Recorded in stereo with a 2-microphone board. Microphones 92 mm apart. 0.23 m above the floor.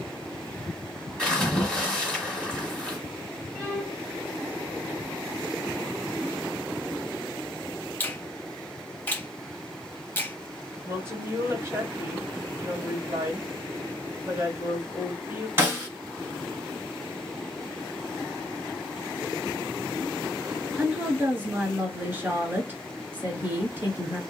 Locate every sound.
1.2 s a splash: 5° left (ahead or behind), 1.3 m
3.5 s a violin: 20° left (ahead or behind), 1.2 m
8.0 s a finger snap: 20° left (ahead or behind), 0.8 m
10.8 s a woman speaking: 30° right (ahead or behind), 1.7 m
15.6 s a snare drum: 25° right (ahead or behind), 1.7 m
20.8 s a woman speaking: 20° right (ahead or behind), 1.5 m